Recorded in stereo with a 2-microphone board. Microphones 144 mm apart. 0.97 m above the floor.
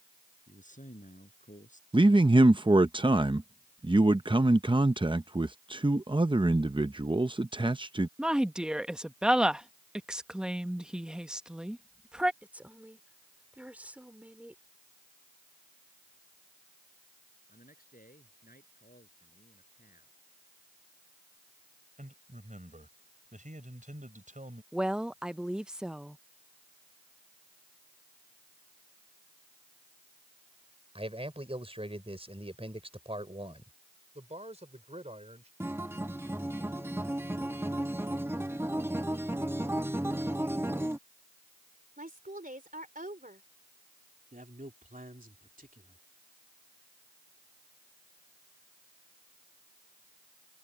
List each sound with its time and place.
0.5 s a man speaking: 65° left (ahead or behind)
1.9 s a man speaking: 35° right (ahead or behind)
8.2 s a woman speaking: 5° right (ahead or behind)
12.4 s a woman speaking: 10° right (ahead or behind)
17.5 s a man speaking: 85° left
22.0 s a man speaking: 65° right (ahead or behind)
24.7 s a woman speaking: 5° right (ahead or behind)
30.9 s a man speaking: 45° right (ahead or behind)
34.1 s a man speaking: 50° right (ahead or behind)
35.6 s a guitar: 15° right (ahead or behind)
42.0 s a woman speaking: 75° right (ahead or behind)
44.3 s a man speaking: 75° right (ahead or behind)